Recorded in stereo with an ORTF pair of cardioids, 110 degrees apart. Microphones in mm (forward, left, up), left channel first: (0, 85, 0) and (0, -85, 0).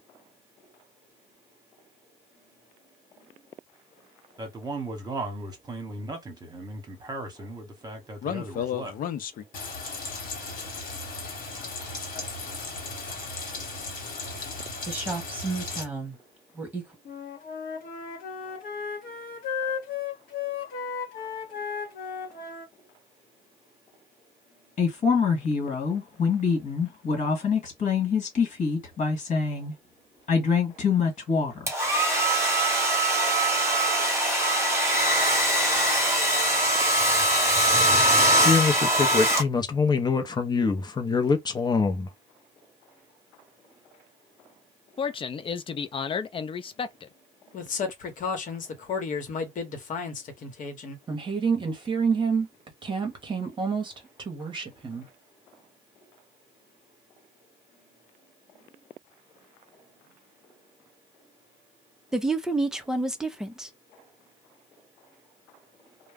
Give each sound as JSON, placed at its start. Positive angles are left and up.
{"t": 4.4, "sound": "a man speaking", "azimuth_deg": -25, "distance_m": 1.1}
{"t": 8.2, "sound": "a man speaking", "azimuth_deg": 55, "distance_m": 0.6}
{"t": 9.5, "sound": "frying", "azimuth_deg": 55, "distance_m": 1.3}
{"t": 14.8, "sound": "a woman speaking", "azimuth_deg": -10, "distance_m": 1.3}
{"t": 17.1, "sound": "a flute", "azimuth_deg": 60, "distance_m": 1.2}
{"t": 24.8, "sound": "a woman speaking", "azimuth_deg": 50, "distance_m": 1.5}
{"t": 31.7, "sound": "a hair dryer", "azimuth_deg": -15, "distance_m": 1.0}
{"t": 38.4, "sound": "a man speaking", "azimuth_deg": 25, "distance_m": 0.6}
{"t": 45.0, "sound": "a man speaking", "azimuth_deg": 30, "distance_m": 0.5}
{"t": 47.5, "sound": "a man speaking", "azimuth_deg": 50, "distance_m": 1.0}
{"t": 51.1, "sound": "a woman speaking", "azimuth_deg": -25, "distance_m": 0.9}
{"t": 62.1, "sound": "a woman speaking", "azimuth_deg": -5, "distance_m": 0.6}